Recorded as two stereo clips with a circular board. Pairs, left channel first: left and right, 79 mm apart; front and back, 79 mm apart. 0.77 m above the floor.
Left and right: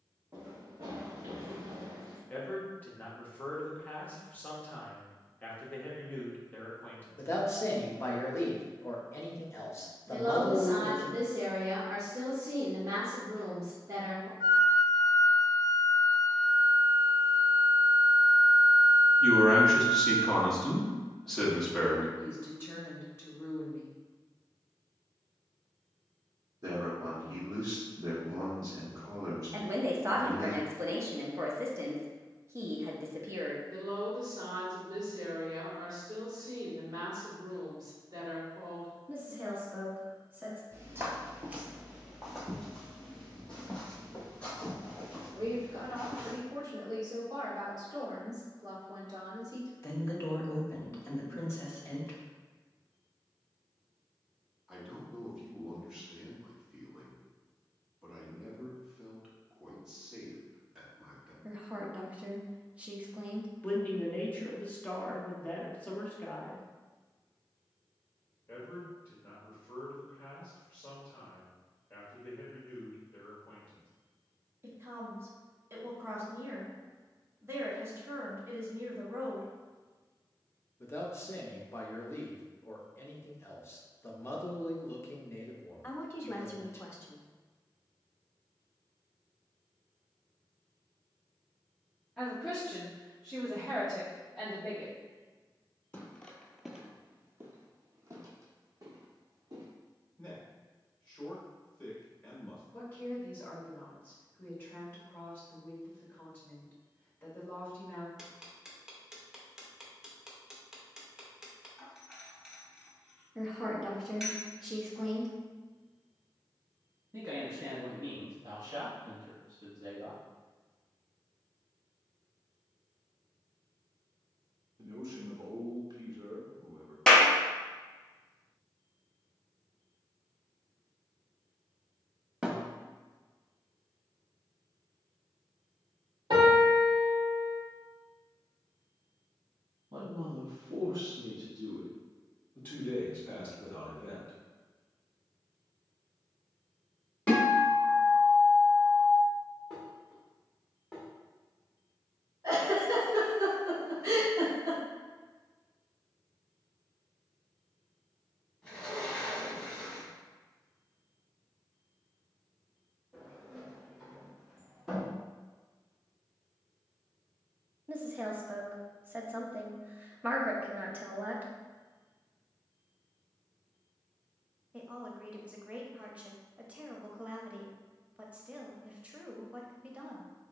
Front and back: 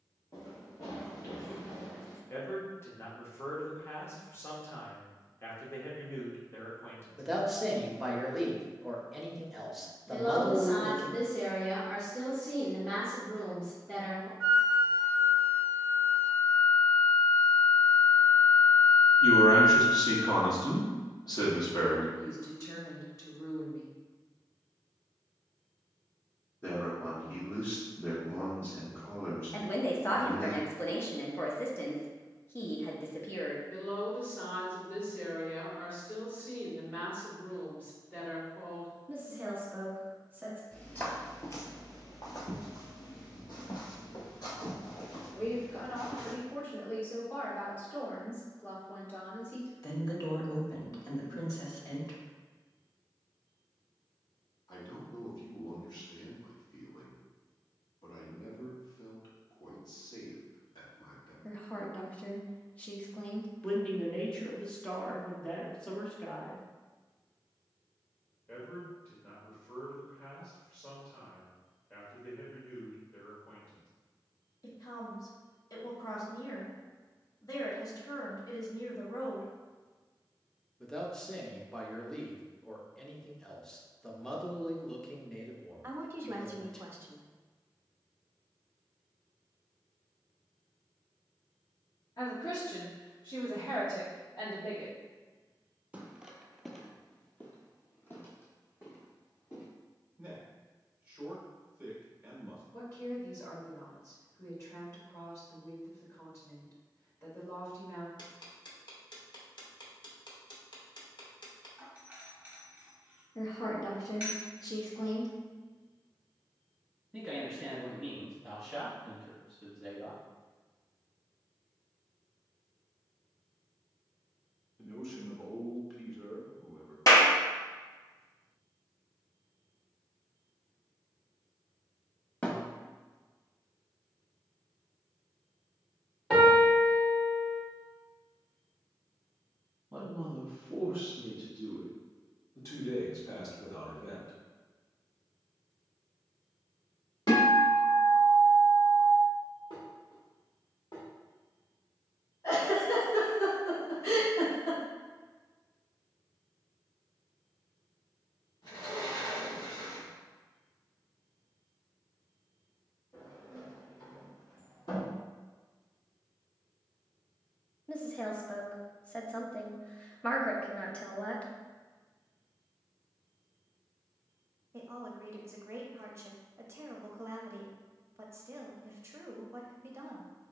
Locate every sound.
0.3 s running footsteps: 30° right, 1.8 m; by 2.2 s 60° right, 2.0 m
2.3 s a man speaking: 35° left, 0.9 m
7.2 s a man speaking: 95° left, 0.8 m
10.1 s a woman speaking: 70° right, 0.9 m
14.4 s a flute: 80° right, 1.4 m
19.2 s a man speaking: 5° left, 1.0 m
22.2 s a woman speaking: 35° left, 1.3 m
26.6 s a man speaking: 60° right, 1.3 m
29.5 s a woman speaking: 45° right, 0.8 m
33.7 s a woman speaking: 60° right, 2.0 m
39.1 s a woman speaking: 135° right, 1.1 m
40.7 s footsteps: 65° right, 0.9 m; by 46.3 s 25° left, 3 m
45.3 s a woman speaking: 60° right, 1.6 m
49.8 s a woman speaking: 35° left, 1.2 m
54.7 s a man speaking: 5° right, 1.3 m
61.4 s a woman speaking: 40° right, 0.6 m
63.6 s a man speaking: 60° left, 0.8 m
68.5 s a man speaking: 40° left, 1.1 m
74.6 s a woman speaking: 35° right, 1.1 m
80.8 s a man speaking: 80° left, 0.7 m
85.8 s a woman speaking: 135° left, 0.6 m
92.2 s a woman speaking: straight ahead, 1.7 m
95.9 s footsteps: 130° left, 0.8 m; by 99.7 s 55° right, 2 m
100.2 s a man speaking: 150° left, 1.0 m
102.7 s a woman speaking: 35° left, 1.3 m
108.2 s ticking: 5° right, 0.7 m
111.8 s a doorbell: 170° right, 1.5 m
113.3 s a woman speaking: 5° right, 1.1 m
117.1 s a man speaking: 100° right, 1.3 m
118.4 s a man speaking: 85° right, 1.5 m
124.8 s a man speaking: 85° right, 0.8 m
127.1 s a clap: 10° left, 0.9 m
132.4 s a thud: 35° right, 0.6 m
136.3 s a piano: 85° right, 1.0 m
139.9 s a man speaking: 105° right, 1.1 m
142.6 s a man speaking: 30° left, 1.0 m
147.3 s a guitar: 15° left, 1.5 m
149.7 s dishes clattering: straight ahead, 1.4 m
152.4 s a giggle: 45° right, 1.6 m
158.6 s a sliding door: 15° left, 1.5 m
163.1 s a sliding door: 5° right, 1.5 m
167.9 s a woman speaking: 55° right, 0.6 m
174.7 s a woman speaking: 155° right, 0.7 m